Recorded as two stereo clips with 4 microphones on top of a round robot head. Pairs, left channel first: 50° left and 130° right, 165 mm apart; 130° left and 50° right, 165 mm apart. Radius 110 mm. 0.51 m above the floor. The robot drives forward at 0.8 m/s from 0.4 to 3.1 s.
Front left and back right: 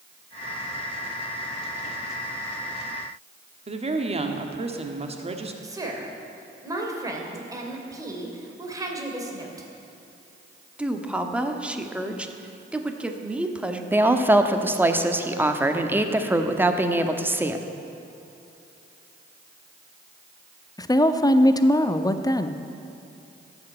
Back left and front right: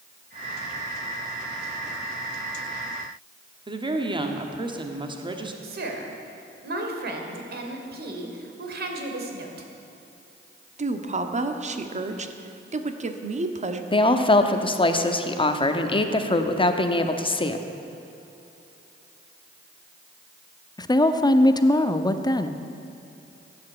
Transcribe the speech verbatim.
For the very young, a person must register. Sir, my friend M P will hand you this note. Do, Papa, she urged. It would give me pleasure. They all felt for the slices he offered and ate the fruit without being able to see it. If they all find me tomorrow, what then?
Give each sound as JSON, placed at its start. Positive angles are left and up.
{"t": 3.7, "sound": "a woman speaking", "azimuth_deg": -100, "distance_m": 1.4}
{"t": 5.6, "sound": "a woman speaking", "azimuth_deg": -60, "distance_m": 2.5}
{"t": 10.8, "sound": "a woman speaking", "azimuth_deg": -50, "distance_m": 1.2}
{"t": 13.9, "sound": "a woman speaking", "azimuth_deg": 160, "distance_m": 1.0}
{"t": 20.8, "sound": "a woman speaking", "azimuth_deg": 95, "distance_m": 0.8}